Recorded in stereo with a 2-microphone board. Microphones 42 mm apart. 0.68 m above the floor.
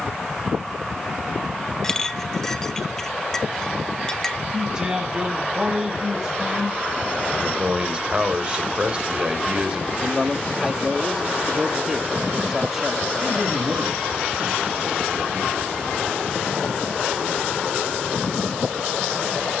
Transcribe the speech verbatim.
Jam Joe's boy who's home. Napoleon's power suppressed the ideas of the... In moment, I rose to go to his without showing. He didn't move.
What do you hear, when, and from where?
1.8 s a clink: 15° left (ahead or behind), 0.9 m
4.5 s a man speaking: 20° right (ahead or behind), 4 m
7.3 s a man speaking: 25° right (ahead or behind), 2.5 m
10.0 s a man speaking: 10° right (ahead or behind), 1.0 m
13.2 s a man speaking: 80° right, 6 m